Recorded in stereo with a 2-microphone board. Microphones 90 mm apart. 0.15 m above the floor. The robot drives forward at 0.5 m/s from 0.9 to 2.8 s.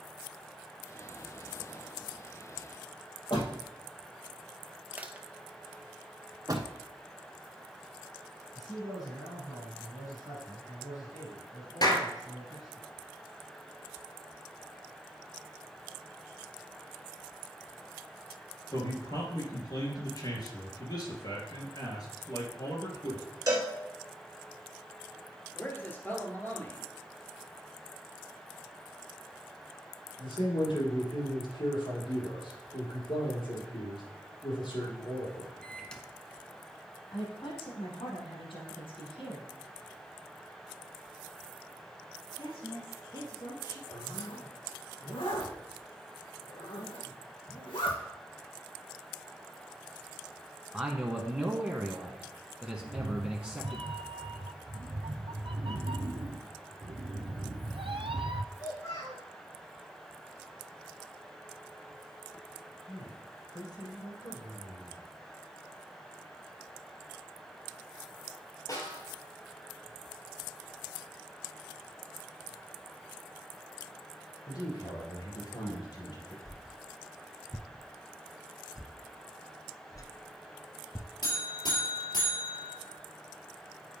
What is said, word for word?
So he promptly complained to the chancellor to this effect and asked, like Oliver Twist, "Where is this fellow Maloney?" The same winter the Indians purified Delos, in compliance, it appears, with a certain oracle. I had quite set my heart on having Jonathan speak here. Yes, yes, it's don't you? I know of no aerolite that has ever been accepted. Indeed, however, he declined to change it.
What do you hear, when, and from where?
3.3 s a door slam: 65° left (ahead or behind), 2.5 m
4.9 s crushing: 15° right (ahead or behind), 0.7 m
6.5 s a door slam: 45° right (ahead or behind), 1.1 m
8.6 s a man speaking: 45° left (ahead or behind), 2.5 m
11.8 s a clap: 55° left (ahead or behind), 1.9 m
18.7 s a man speaking: 50° left (ahead or behind), 3 m
23.5 s a cowbell: 40° right (ahead or behind), 1.8 m
25.6 s a man speaking: 25° left (ahead or behind), 2.0 m
30.2 s a man speaking: 70° left (ahead or behind), 4 m
35.6 s a microwave: 10° left (ahead or behind), 0.9 m
37.1 s a woman speaking: 75° left (ahead or behind), 4 m
42.4 s a woman speaking: 60° left (ahead or behind), 3 m
43.9 s a zipper: 70° left (ahead or behind), 2.5 m
50.7 s a man speaking: 15° right (ahead or behind), 1.0 m
52.8 s a cat meowing: 85° right, 0.6 m
58.5 s a child speaking: 45° left (ahead or behind), 2.5 m
62.9 s a man speaking: 50° left (ahead or behind), 3 m
68.7 s a snare drum: 45° left (ahead or behind), 3 m
74.5 s a man speaking: 50° left (ahead or behind), 3.5 m
76.5 s a whoosh: 45° left (ahead or behind), 0.7 m
81.2 s a buzzer: 55° left (ahead or behind), 3.5 m